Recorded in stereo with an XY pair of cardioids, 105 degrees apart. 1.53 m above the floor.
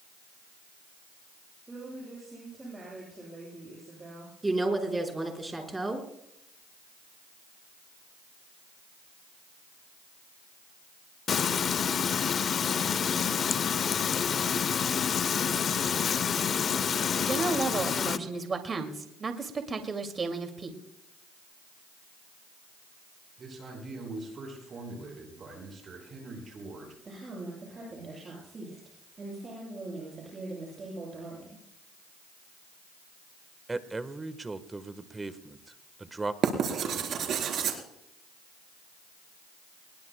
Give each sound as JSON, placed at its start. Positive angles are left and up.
{"t": 1.7, "sound": "a woman speaking", "azimuth_deg": -15, "distance_m": 8.0}
{"t": 4.4, "sound": "a woman speaking", "azimuth_deg": -15, "distance_m": 4.5}
{"t": 11.3, "sound": "frying", "azimuth_deg": 50, "distance_m": 0.6}
{"t": 17.2, "sound": "a woman speaking", "azimuth_deg": -35, "distance_m": 2.0}
{"t": 23.4, "sound": "a man speaking", "azimuth_deg": -40, "distance_m": 10.0}
{"t": 27.1, "sound": "a woman speaking", "azimuth_deg": -30, "distance_m": 7.5}
{"t": 33.7, "sound": "a man speaking", "azimuth_deg": -20, "distance_m": 1.2}
{"t": 36.4, "sound": "writing", "azimuth_deg": -60, "distance_m": 3.5}